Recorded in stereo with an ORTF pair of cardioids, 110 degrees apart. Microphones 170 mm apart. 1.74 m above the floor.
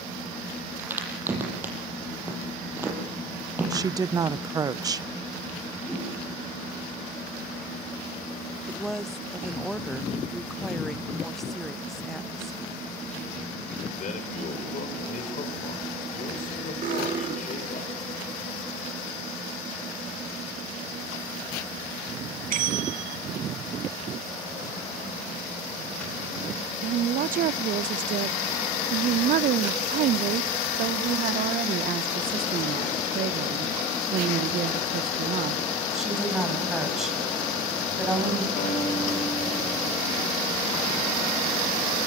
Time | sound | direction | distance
0.8 | a crack | 10° right | 8.5 m
3.7 | a woman speaking | 25° right | 0.6 m
5.8 | a whoosh | 5° left | 8 m
8.7 | a woman speaking | straight ahead | 0.6 m
13.9 | a man speaking | 50° left | 5.5 m
16.8 | cutlery clinking | 55° right | 2.5 m
22.5 | a bell | 55° right | 2 m
26.8 | a woman speaking | 55° right | 0.6 m
30.8 | a woman speaking | 55° right | 2 m
35.9 | a woman speaking | 5° right | 9.5 m
38.6 | a guitar | 60° left | 5.5 m